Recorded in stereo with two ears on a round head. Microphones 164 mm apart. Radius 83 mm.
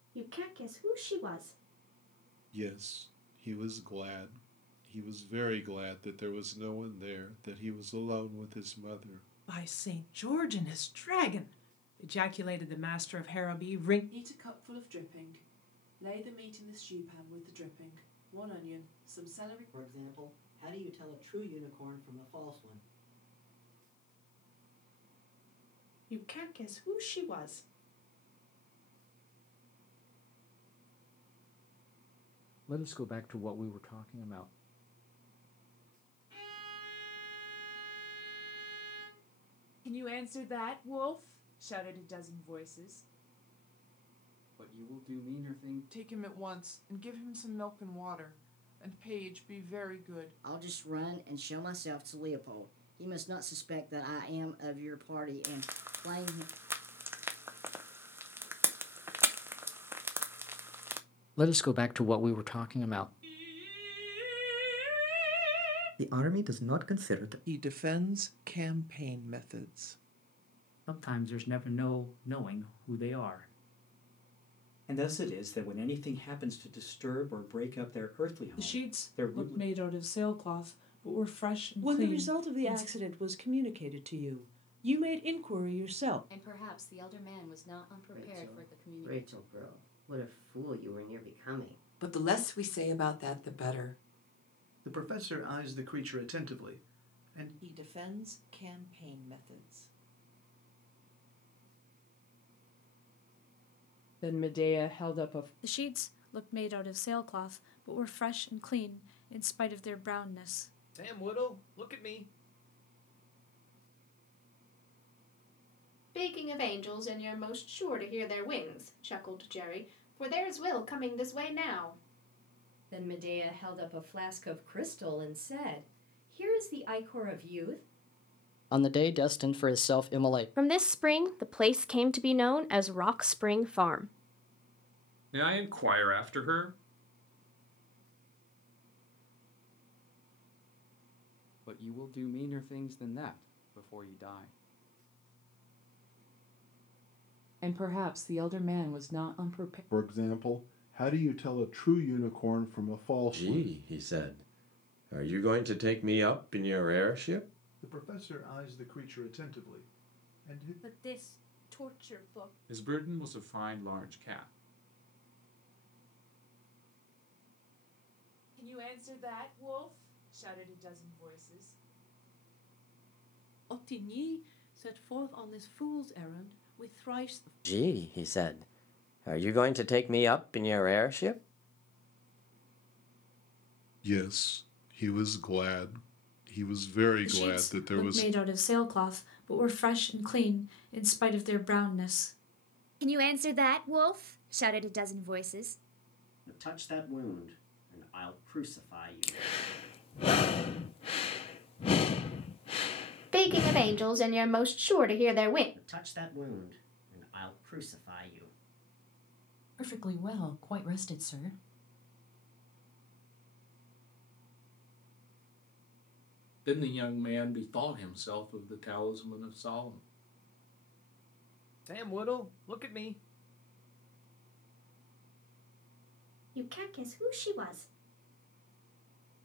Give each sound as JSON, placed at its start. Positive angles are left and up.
{"t": 0.1, "sound": "a woman speaking", "side_deg": -80, "distance_m": 1.3}
{"t": 2.5, "sound": "a man speaking", "side_deg": -35, "distance_m": 0.7}
{"t": 9.5, "sound": "a woman speaking", "side_deg": 65, "distance_m": 1.2}
{"t": 14.1, "sound": "a woman speaking", "side_deg": -85, "distance_m": 2.5}
{"t": 19.7, "sound": "a man speaking", "side_deg": -35, "distance_m": 4.0}
{"t": 26.1, "sound": "a woman speaking", "side_deg": 45, "distance_m": 3.0}
{"t": 32.7, "sound": "a man speaking", "side_deg": 10, "distance_m": 0.5}
{"t": 36.3, "sound": "a violin", "side_deg": -25, "distance_m": 3.5}
{"t": 39.9, "sound": "a woman speaking", "side_deg": 15, "distance_m": 0.9}
{"t": 44.6, "sound": "a man speaking", "side_deg": -25, "distance_m": 2.5}
{"t": 45.9, "sound": "a woman speaking", "side_deg": -5, "distance_m": 1.6}
{"t": 50.4, "sound": "a man speaking", "side_deg": -60, "distance_m": 0.7}
{"t": 55.4, "sound": "frying", "side_deg": -10, "distance_m": 0.6}
{"t": 61.4, "sound": "a man speaking", "side_deg": 5, "distance_m": 0.5}
{"t": 63.2, "sound": "singing", "side_deg": -60, "distance_m": 1.9}
{"t": 66.0, "sound": "a man speaking", "side_deg": -65, "distance_m": 0.7}
{"t": 67.5, "sound": "a woman speaking", "side_deg": -50, "distance_m": 0.6}
{"t": 70.9, "sound": "a man speaking", "side_deg": 75, "distance_m": 1.4}
{"t": 74.9, "sound": "a man speaking", "side_deg": 20, "distance_m": 2.5}
{"t": 78.6, "sound": "a woman speaking", "side_deg": 30, "distance_m": 2.5}
{"t": 81.8, "sound": "a woman speaking", "side_deg": -40, "distance_m": 1.0}
{"t": 86.3, "sound": "a woman speaking", "side_deg": 20, "distance_m": 3.0}
{"t": 88.1, "sound": "a woman speaking", "side_deg": -80, "distance_m": 1.7}
{"t": 92.0, "sound": "a woman speaking", "side_deg": 85, "distance_m": 1.8}
{"t": 94.8, "sound": "a man speaking", "side_deg": -85, "distance_m": 1.7}
{"t": 97.6, "sound": "a woman speaking", "side_deg": -35, "distance_m": 1.9}
{"t": 104.2, "sound": "a woman speaking", "side_deg": 25, "distance_m": 0.7}
{"t": 105.6, "sound": "a woman speaking", "side_deg": 80, "distance_m": 0.8}
{"t": 111.0, "sound": "a man speaking", "side_deg": 40, "distance_m": 1.5}
{"t": 116.2, "sound": "a woman speaking", "side_deg": 35, "distance_m": 3.0}
{"t": 122.9, "sound": "a woman speaking", "side_deg": -55, "distance_m": 2.0}
{"t": 128.7, "sound": "a man speaking", "side_deg": 25, "distance_m": 0.5}
{"t": 130.6, "sound": "a woman speaking", "side_deg": -5, "distance_m": 0.6}
{"t": 135.3, "sound": "a man speaking", "side_deg": -65, "distance_m": 1.2}
{"t": 141.7, "sound": "a man speaking", "side_deg": 30, "distance_m": 0.9}
{"t": 147.6, "sound": "a woman speaking", "side_deg": -20, "distance_m": 0.6}
{"t": 149.9, "sound": "a man speaking", "side_deg": 40, "distance_m": 0.8}
{"t": 153.3, "sound": "a man speaking", "side_deg": -60, "distance_m": 0.8}
{"t": 157.8, "sound": "a man speaking", "side_deg": 55, "distance_m": 1.5}
{"t": 160.8, "sound": "a woman speaking", "side_deg": 20, "distance_m": 2.0}
{"t": 162.7, "sound": "a man speaking", "side_deg": -70, "distance_m": 1.3}
{"t": 168.6, "sound": "a woman speaking", "side_deg": -25, "distance_m": 3.0}
{"t": 173.7, "sound": "a woman speaking", "side_deg": 60, "distance_m": 1.2}
{"t": 177.7, "sound": "a man speaking", "side_deg": 15, "distance_m": 0.5}
{"t": 184.0, "sound": "a man speaking", "side_deg": 50, "distance_m": 0.8}
{"t": 187.2, "sound": "a woman speaking", "side_deg": 75, "distance_m": 1.8}
{"t": 193.0, "sound": "a woman speaking", "side_deg": -55, "distance_m": 0.5}
{"t": 196.5, "sound": "a man speaking", "side_deg": 45, "distance_m": 3.0}
{"t": 199.2, "sound": "breathing", "side_deg": 30, "distance_m": 0.6}
{"t": 203.3, "sound": "a woman speaking", "side_deg": -10, "distance_m": 1.6}
{"t": 205.8, "sound": "a man speaking", "side_deg": -55, "distance_m": 1.8}
{"t": 209.8, "sound": "a woman speaking", "side_deg": 25, "distance_m": 1.4}
{"t": 216.7, "sound": "a man speaking", "side_deg": 70, "distance_m": 1.8}
{"t": 221.9, "sound": "a man speaking", "side_deg": 10, "distance_m": 0.7}
{"t": 226.6, "sound": "a woman speaking", "side_deg": -80, "distance_m": 2.5}